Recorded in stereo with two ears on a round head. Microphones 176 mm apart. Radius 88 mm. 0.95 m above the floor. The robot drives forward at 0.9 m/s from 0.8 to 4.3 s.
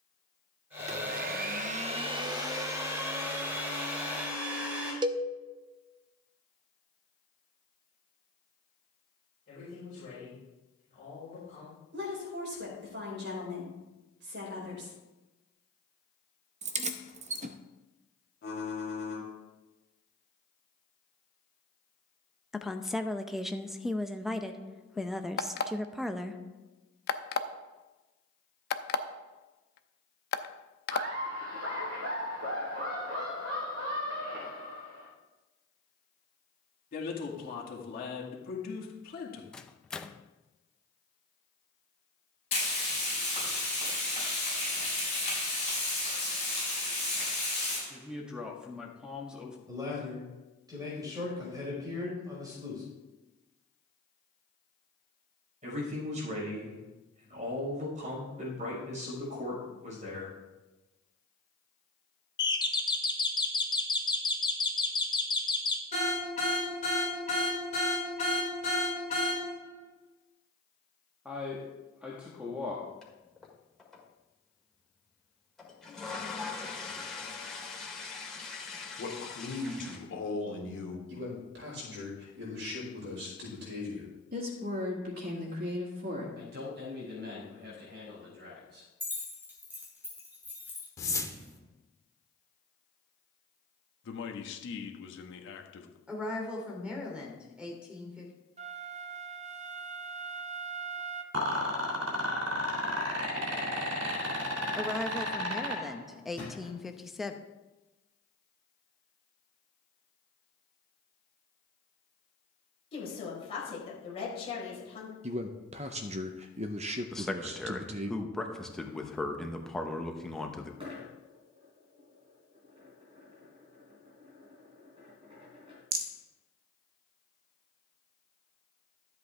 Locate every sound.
0.8 s a blender: 30° right (ahead or behind), 0.7 m; by 4.9 s 10° right (ahead or behind), 2.5 m
5.0 s a cowbell: 25° right (ahead or behind), 0.7 m
9.5 s a man speaking: 45° left (ahead or behind), 4.5 m
11.9 s a woman speaking: 60° right (ahead or behind), 4.5 m
16.6 s keys jangling: 35° right (ahead or behind), 0.6 m
18.4 s typing on a keyboard: 55° left (ahead or behind), 2.5 m
22.5 s a woman speaking: centre (ahead or behind), 0.6 m
25.4 s an alarm clock: 55° left (ahead or behind), 0.7 m
30.9 s laughter: 70° right (ahead or behind), 2.5 m
36.9 s a man speaking: 50° left (ahead or behind), 2 m
39.5 s a microwave: 5° left (ahead or behind), 0.6 m
42.5 s frying: 35° left (ahead or behind), 5.5 m
47.9 s a man speaking: 5° right (ahead or behind), 1.8 m
49.7 s a man speaking: 20° right (ahead or behind), 4.5 m
55.6 s a man speaking: 40° right (ahead or behind), 5 m
62.4 s a doorbell: 25° left (ahead or behind), 0.7 m
65.9 s an alarm: 40° left (ahead or behind), 4.5 m
71.2 s a man speaking: 5° right (ahead or behind), 1.5 m
73.0 s a toilet flushing: centre (ahead or behind), 1.7 m
79.0 s a man speaking: 70° left (ahead or behind), 2 m
81.1 s a man speaking: 65° right (ahead or behind), 5 m
84.3 s a woman speaking: 50° right (ahead or behind), 1.8 m
86.4 s a man speaking: 55° right (ahead or behind), 5 m
89.0 s keys jangling: 10° right (ahead or behind), 3.5 m
91.0 s a whoosh: 15° left (ahead or behind), 0.6 m
94.0 s a man speaking: 65° left (ahead or behind), 1.4 m
96.1 s a woman speaking: 5° right (ahead or behind), 3 m
98.6 s a flute: 35° right (ahead or behind), 0.5 m
101.3 s a rattle: 80° right, 3.5 m
104.8 s a woman speaking: centre (ahead or behind), 0.7 m
106.3 s a thud: 10° left (ahead or behind), 4.5 m
112.9 s a woman speaking: 30° left (ahead or behind), 4.5 m
115.2 s a man speaking: 35° right (ahead or behind), 0.6 m
117.1 s a man speaking: 5° left (ahead or behind), 0.9 m
120.8 s a dropped coin: 30° right (ahead or behind), 4 m
125.9 s a rattle: 50° right (ahead or behind), 0.9 m